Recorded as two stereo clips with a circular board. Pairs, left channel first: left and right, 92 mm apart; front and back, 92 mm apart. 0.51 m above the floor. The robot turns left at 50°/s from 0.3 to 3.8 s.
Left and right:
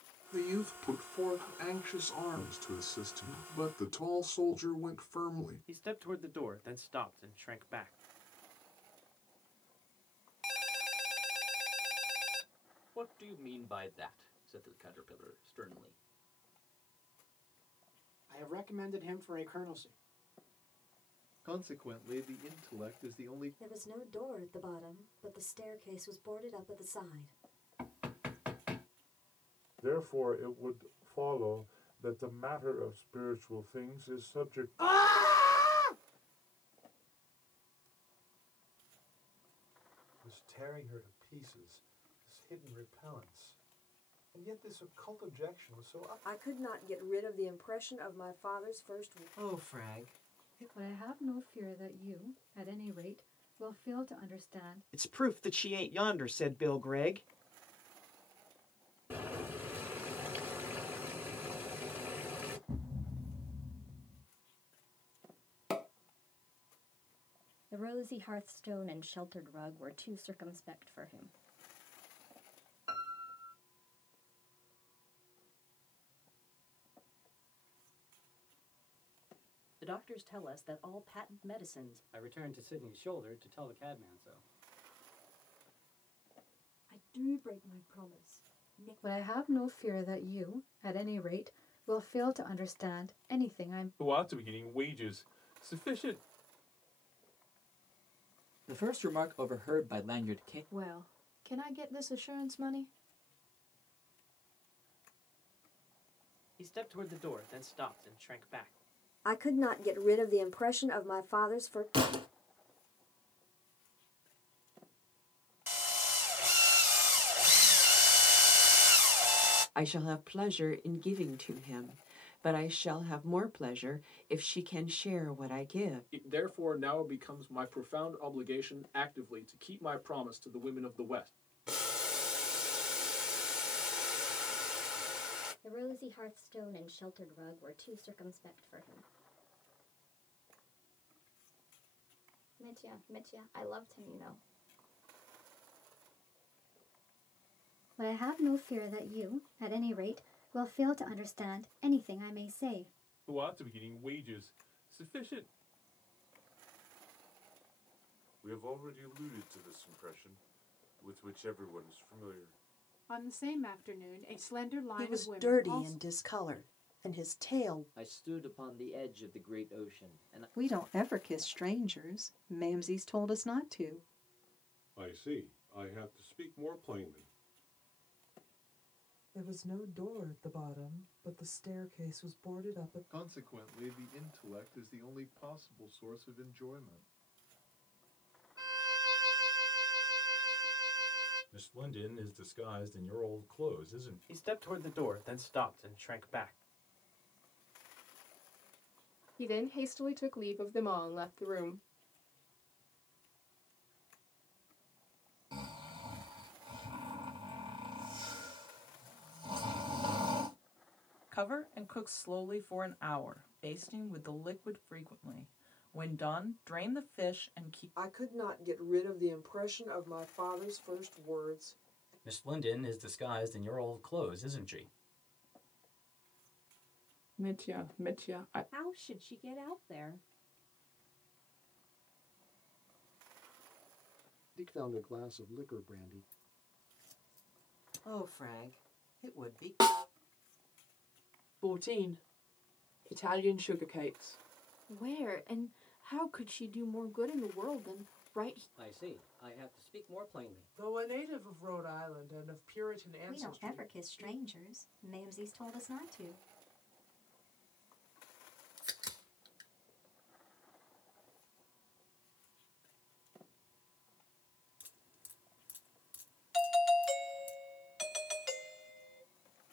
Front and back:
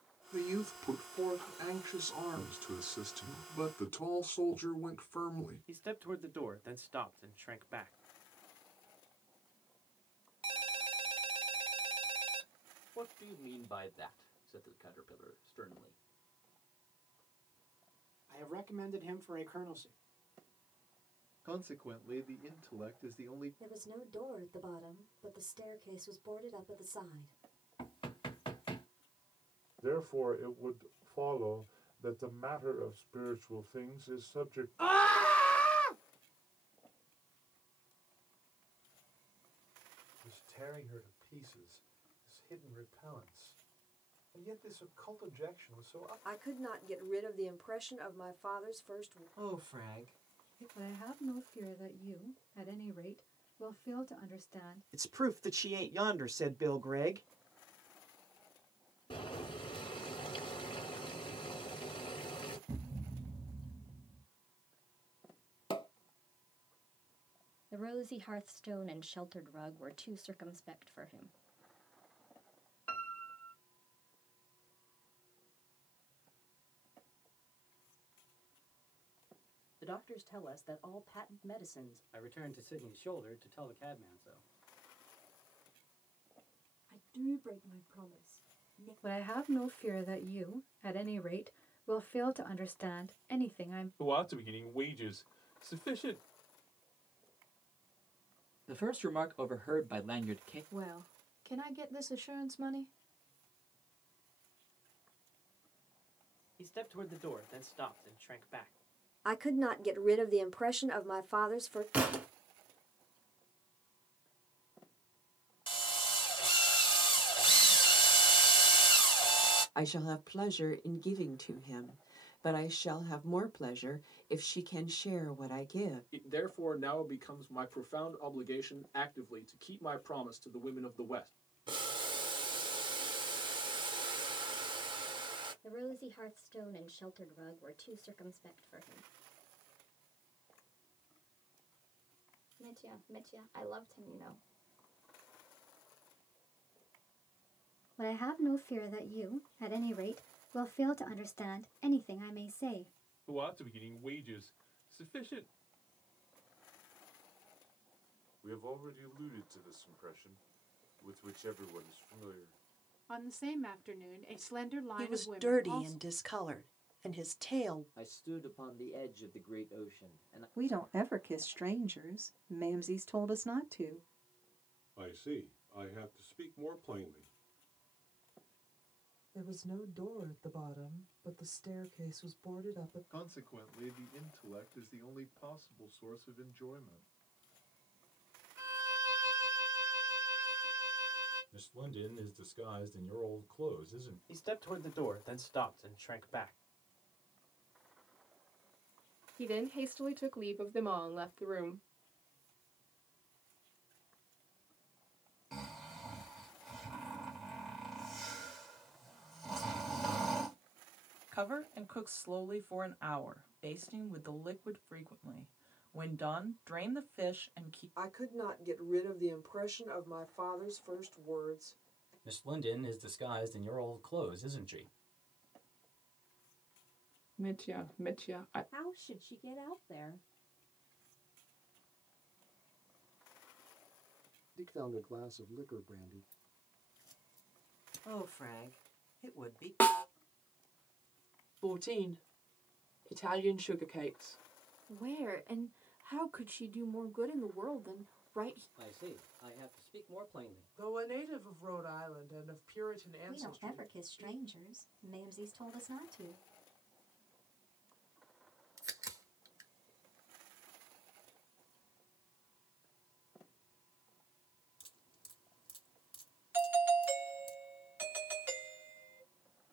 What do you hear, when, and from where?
0.3 s a man speaking: 130° right, 1.4 m; by 5.6 s 55° left, 1.4 m
5.7 s a man speaking: 135° right, 0.7 m
10.4 s a ringtone: 175° right, 0.5 m
12.9 s a man speaking: 10° right, 1.5 m
18.3 s a man speaking: 130° right, 1.8 m
21.4 s a man speaking: 140° right, 0.8 m
23.6 s a woman speaking: 175° right, 2.0 m
27.8 s knocking: 15° right, 1.2 m
29.8 s a man speaking: 135° right, 1.8 m
34.8 s a scream: 70° left, 1.2 m
40.2 s a man speaking: 130° right, 2 m
46.2 s a woman speaking: 95° left, 0.9 m
49.4 s a man speaking: 175° right, 2.0 m
50.8 s a woman speaking: 30° right, 1.4 m
54.9 s a man speaking: 160° left, 0.8 m
59.1 s boiling: 20° right, 1.3 m
62.7 s a thud: 130° right, 0.7 m
65.7 s a pop: straight ahead, 0.6 m
67.7 s a woman speaking: 105° right, 0.7 m
72.9 s a piano: 65° right, 1.1 m
79.8 s a woman speaking: 5° left, 1.0 m
82.1 s a man speaking: 45° right, 1.1 m
86.9 s a woman speaking: 150° left, 1.4 m
89.0 s a woman speaking: 60° left, 0.8 m
94.0 s a man speaking: 5° left, 1.4 m
98.7 s a man speaking: 115° right, 0.8 m
100.7 s a woman speaking: 135° right, 1.1 m
106.6 s a man speaking: 5° left, 1.2 m
109.2 s a woman speaking: 100° left, 0.7 m
111.9 s a thud: 105° right, 1.0 m
115.7 s a drill: 20° right, 1.5 m
119.8 s a woman speaking: 20° right, 1.0 m
126.1 s a man speaking: 25° right, 1.5 m
131.7 s boiling: 170° right, 1.0 m
135.6 s a woman speaking: 45° left, 0.9 m
142.6 s a woman speaking: 140° right, 2.0 m
148.0 s a woman speaking: 50° right, 1.0 m
153.3 s a man speaking: 55° right, 1.4 m
158.4 s a man speaking: 155° right, 1.7 m
163.1 s a woman speaking: 95° left, 0.7 m
165.0 s a woman speaking: 90° left, 0.7 m
168.0 s a man speaking: 15° right, 0.7 m
170.6 s a woman speaking: 165° right, 0.7 m
175.0 s a man speaking: 150° right, 1.0 m
179.3 s a woman speaking: 140° right, 2.0 m
183.1 s a man speaking: 35° right, 1.3 m
188.6 s a violin: 130° right, 2.5 m
191.5 s a man speaking: 175° right, 1.7 m
194.3 s a man speaking: 25° left, 1.4 m
199.4 s a woman speaking: 120° left, 0.8 m
205.5 s snoring: 90° right, 1.2 m
211.3 s a woman speaking: 135° left, 0.9 m
218.0 s a woman speaking: 130° right, 1.7 m
222.2 s a man speaking: 170° right, 1.7 m
227.4 s a woman speaking: 60° right, 1.0 m
228.7 s a woman speaking: 5° left, 0.8 m
234.6 s a man speaking: 160° right, 0.8 m
236.3 s scissors: 135° right, 1.8 m
238.1 s a man speaking: 55° left, 1.1 m
239.8 s a snare drum: 65° right, 0.9 m
241.6 s a woman speaking: 60° left, 1.0 m
244.9 s a woman speaking: 145° left, 0.9 m
248.8 s a man speaking: 175° left, 1.6 m
250.8 s a woman speaking: 135° right, 2 m
253.3 s a woman speaking: 170° right, 2 m
258.8 s a crack: 130° right, 0.7 m
264.8 s dripping: 20° right, 1.2 m
266.5 s a doorbell: 170° right, 1.1 m